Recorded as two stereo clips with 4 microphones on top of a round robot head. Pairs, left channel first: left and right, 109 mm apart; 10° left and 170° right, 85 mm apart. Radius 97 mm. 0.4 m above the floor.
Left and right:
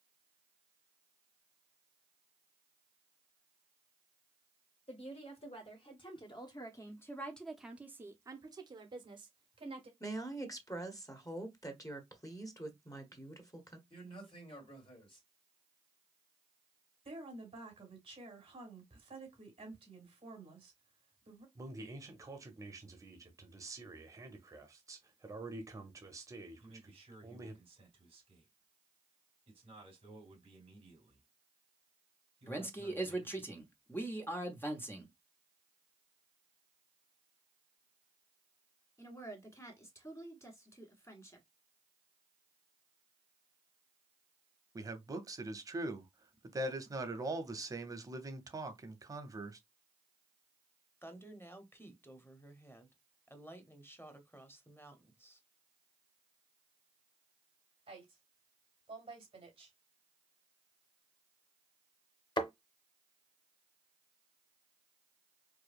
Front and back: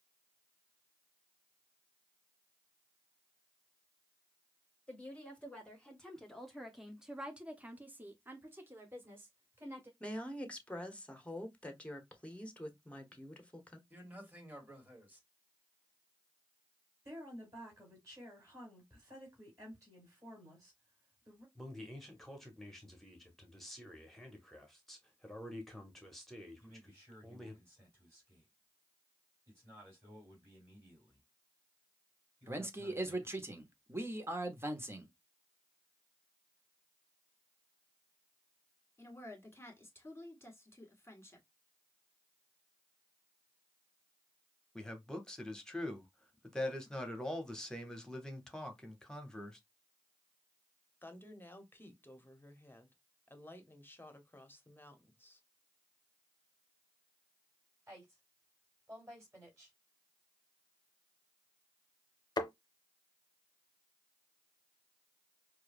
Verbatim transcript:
The beauty of the weather had tempted Old Hurricane to ride to the county seat on particular business connected. May I express a hope that you are pleased with my beautiful country? You're nothing, our brothers. There on the back of a chair hung, pathetically empty and formless, the... Among the ancient cultured nations of Egypt and Assyria, handicrafts had already come to a stage you which may be sure only he will consent to escape. It's not as though it would be immediately. Kerensky is retreating. We are advancing. In a word, the cat is totally destitute of friendship. We have books, it is true, but that is not at all the same as living talk and converse. Thunder now peaked over her head, and lightning shot across the mountains. Eight. Bombay spinach.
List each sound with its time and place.
4.9 s a woman speaking: 85° left, 1.7 m; by 9.9 s 110° right, 1.7 m
10.0 s a woman speaking: 70° left, 1.2 m
13.9 s a man speaking: 120° left, 1.9 m
17.1 s a woman speaking: 120° right, 3 m
21.6 s a man speaking: 75° right, 1.0 m
26.6 s a man speaking: 110° right, 3 m
32.5 s a man speaking: 150° left, 1.0 m
39.0 s a woman speaking: 45° left, 1.7 m
44.8 s a man speaking: 70° right, 1.0 m
51.0 s a woman speaking: 45° left, 1.1 m
57.9 s a woman speaking: 120° right, 3 m
62.4 s a thud: 45° left, 0.7 m